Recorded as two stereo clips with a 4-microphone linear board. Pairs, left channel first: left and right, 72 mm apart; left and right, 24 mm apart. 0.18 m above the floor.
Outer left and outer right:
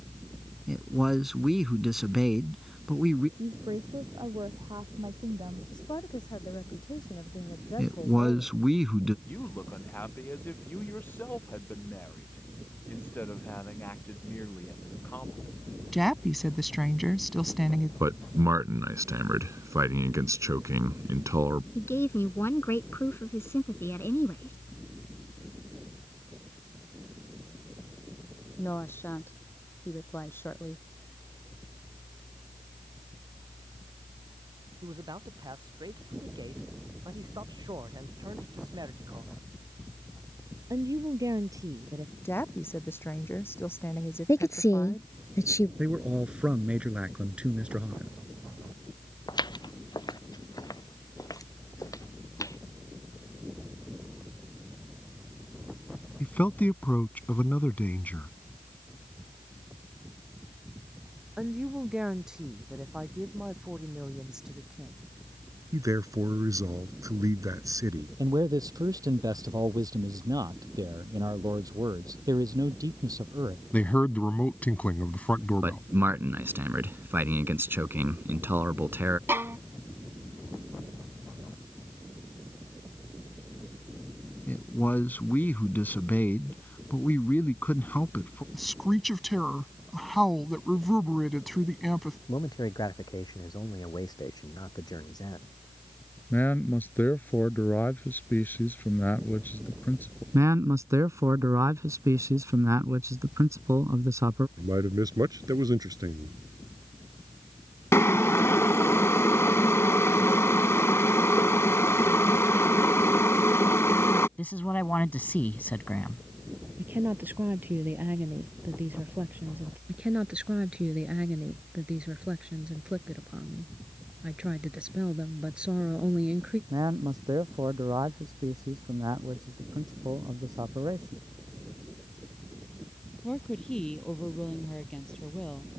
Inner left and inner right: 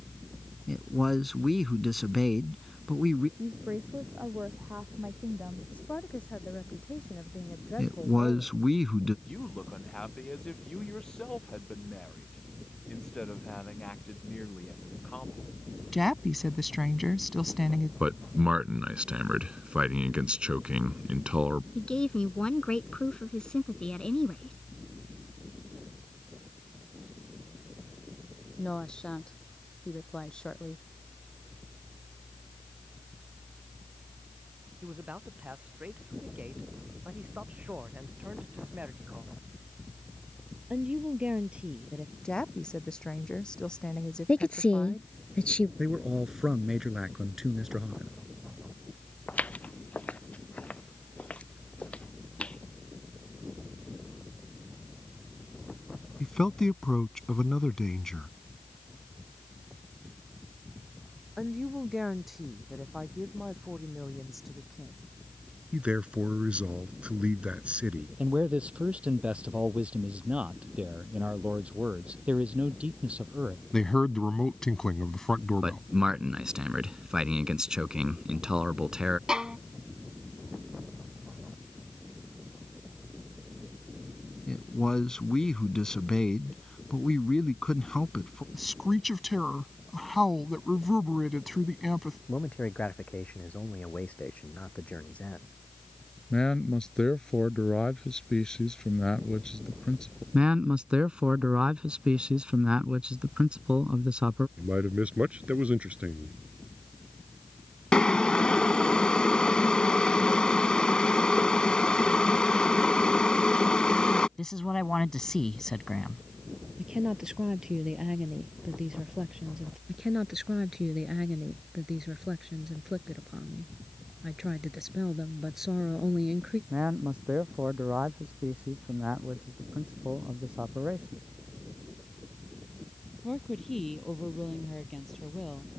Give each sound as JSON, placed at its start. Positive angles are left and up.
{"t": 0.7, "sound": "a man speaking", "side_deg": -5}
{"t": 3.4, "sound": "a woman speaking", "side_deg": -85}
{"t": 5.7, "sound": "a woman speaking", "side_deg": 75}
{"t": 7.8, "sound": "a man speaking", "side_deg": -5}
{"t": 9.2, "sound": "a man speaking", "side_deg": 25}
{"t": 15.9, "sound": "a woman speaking", "side_deg": 0}
{"t": 18.0, "sound": "a man speaking", "side_deg": -45}
{"t": 21.8, "sound": "a woman speaking", "side_deg": 35}
{"t": 28.6, "sound": "a woman speaking", "side_deg": 30}
{"t": 34.8, "sound": "a man speaking", "side_deg": -70}
{"t": 40.7, "sound": "a woman speaking", "side_deg": -50}
{"t": 42.2, "sound": "a woman speaking", "side_deg": 30}
{"t": 44.3, "sound": "a woman speaking", "side_deg": 45}
{"t": 45.8, "sound": "a man speaking", "side_deg": -15}
{"t": 49.3, "sound": "footsteps", "side_deg": 80}
{"t": 56.2, "sound": "a man speaking", "side_deg": 25}
{"t": 61.4, "sound": "a woman speaking", "side_deg": -10}
{"t": 65.7, "sound": "a man speaking", "side_deg": -50}
{"t": 68.2, "sound": "a man speaking", "side_deg": -55}
{"t": 73.7, "sound": "a man speaking", "side_deg": 20}
{"t": 75.6, "sound": "a man speaking", "side_deg": -30}
{"t": 79.3, "sound": "a violin", "side_deg": -35}
{"t": 84.5, "sound": "a man speaking", "side_deg": 25}
{"t": 88.5, "sound": "a woman speaking", "side_deg": 0}
{"t": 92.3, "sound": "a man speaking", "side_deg": 65}
{"t": 96.3, "sound": "a man speaking", "side_deg": 25}
{"t": 100.3, "sound": "a man speaking", "side_deg": -45}
{"t": 104.6, "sound": "a man speaking", "side_deg": -60}
{"t": 107.9, "sound": "boiling", "side_deg": 40}
{"t": 114.4, "sound": "a man speaking", "side_deg": 25}
{"t": 116.8, "sound": "a woman speaking", "side_deg": -25}
{"t": 119.9, "sound": "a woman speaking", "side_deg": -15}
{"t": 126.7, "sound": "a man speaking", "side_deg": -60}
{"t": 133.2, "sound": "a woman speaking", "side_deg": 10}